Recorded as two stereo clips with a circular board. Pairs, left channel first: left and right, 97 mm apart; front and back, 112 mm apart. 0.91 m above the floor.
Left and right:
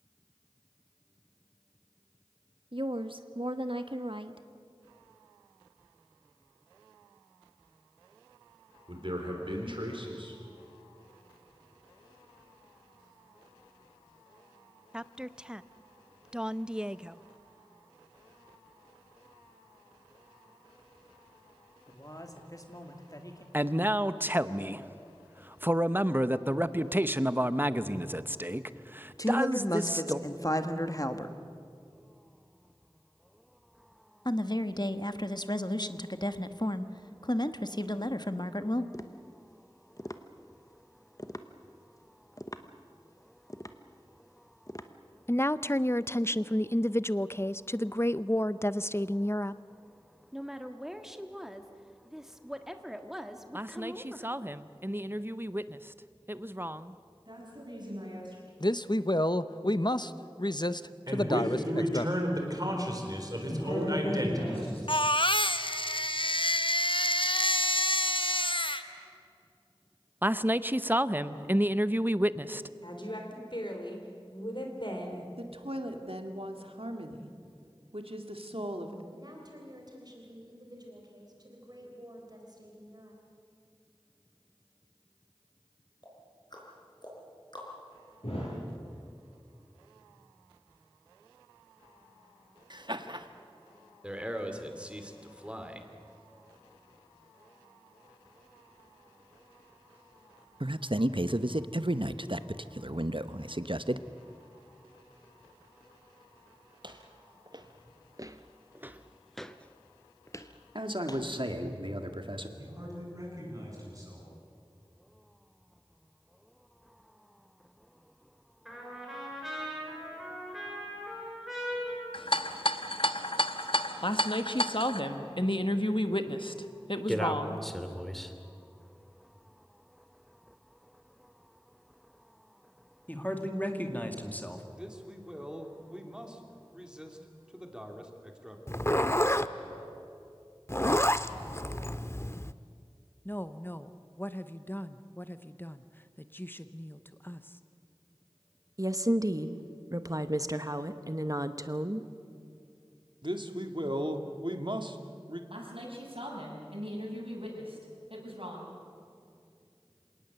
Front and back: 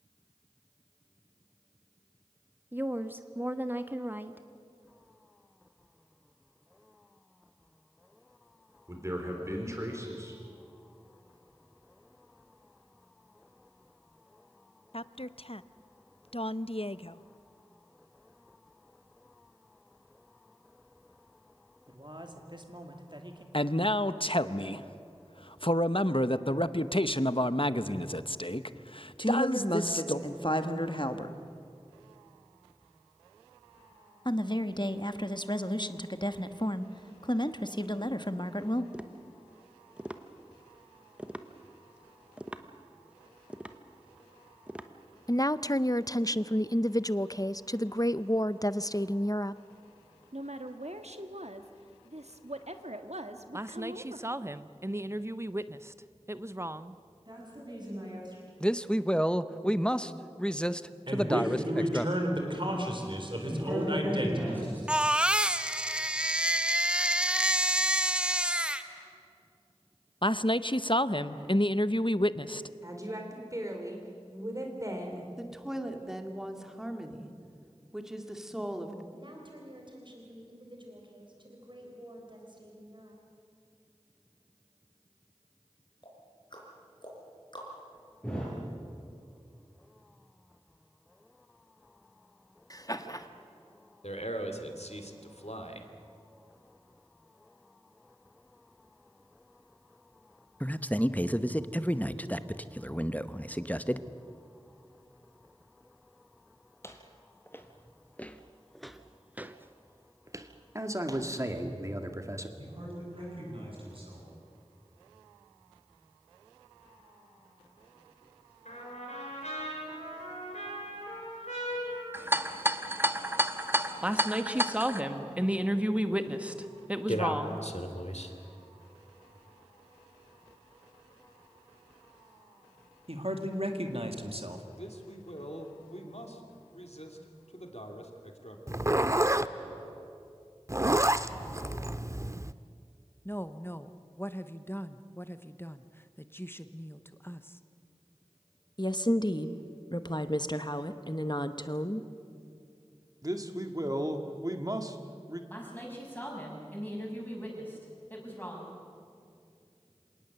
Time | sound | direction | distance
2.7 | a woman speaking | 110° right | 1.2 m
8.9 | a man speaking | 115° right | 3.5 m
14.9 | a woman speaking | 10° right | 0.5 m
21.9 | a man speaking | 140° left | 2 m
23.5 | a man speaking | 25° right | 0.8 m
29.2 | a woman speaking | 40° left | 1.4 m
34.2 | a woman speaking | 45° left | 1.0 m
38.9 | tapping | 110° left | 1.0 m
45.3 | a woman speaking | 40° left | 0.5 m
50.3 | a woman speaking | 175° right | 1.5 m
53.5 | a woman speaking | 135° right | 0.6 m
57.2 | a woman speaking | 130° right | 7.5 m
58.6 | a man speaking | 80° left | 0.7 m
61.1 | a man speaking | 140° right | 4 m
63.5 | a man speaking | 105° left | 6.5 m
64.9 | a baby crying | 100° left | 0.8 m
70.2 | a woman speaking | 25° right | 0.6 m
72.8 | a woman speaking | 120° left | 4 m
75.4 | a woman speaking | 95° right | 2 m
79.1 | a woman speaking | 135° right | 4 m
86.0 | ticking | 50° left | 4.5 m
88.2 | a thud | 85° left | 8.5 m
92.7 | laughter | 55° right | 1.6 m
94.0 | a man speaking | 10° right | 2.5 m
100.6 | a man speaking | 75° right | 0.8 m
106.8 | footsteps | 65° right | 1.9 m
110.8 | a man speaking | 120° right | 1.9 m
112.6 | a man speaking | 145° right | 9.5 m
118.7 | a trumpet | straight ahead | 6.5 m
122.1 | a rattle | 110° left | 0.9 m
124.0 | a woman speaking | 105° left | 1.3 m
127.1 | a man speaking | straight ahead | 2.5 m
133.1 | a man speaking | 160° left | 2 m
134.8 | a man speaking | 10° right | 3 m
138.7 | a zipper | 135° left | 0.6 m
143.2 | a woman speaking | 50° left | 0.9 m
148.8 | a woman speaking | 40° right | 1.0 m
153.2 | a man speaking | 125° right | 1.7 m
155.5 | a woman speaking | 75° right | 6.5 m